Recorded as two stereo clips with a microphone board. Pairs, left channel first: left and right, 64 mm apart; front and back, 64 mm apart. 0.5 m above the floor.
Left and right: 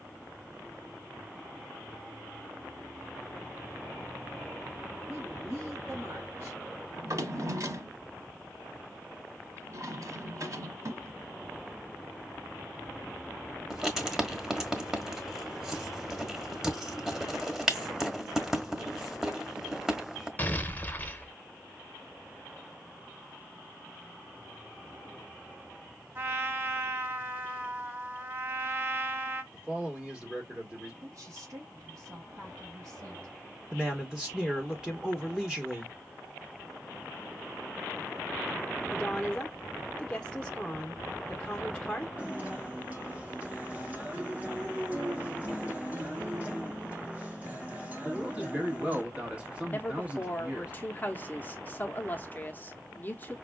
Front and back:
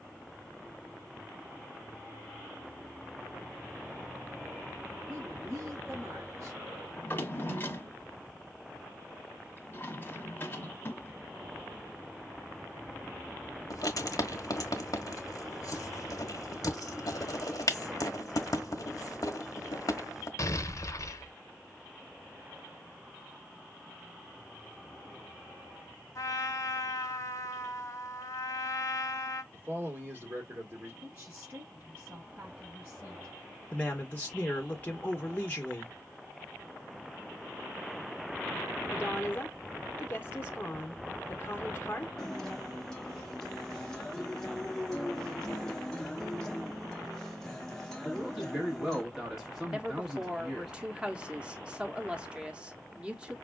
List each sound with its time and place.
5.1 s a woman speaking: 140° right, 3 m
6.9 s a drawer: 55° right, 0.9 m
13.7 s writing: 10° right, 0.9 m
20.4 s an explosion: 30° left, 0.6 m
26.1 s a trumpet: 35° right, 1.1 m
29.5 s a man speaking: 160° right, 1.7 m
31.0 s a woman speaking: 125° right, 4 m
33.7 s a man speaking: 30° right, 1.1 m
38.9 s a woman speaking: 20° left, 0.7 m
42.2 s a guitar: 75° right, 1.1 m
48.0 s a man speaking: 115° right, 1.3 m
49.7 s a woman speaking: 120° left, 0.9 m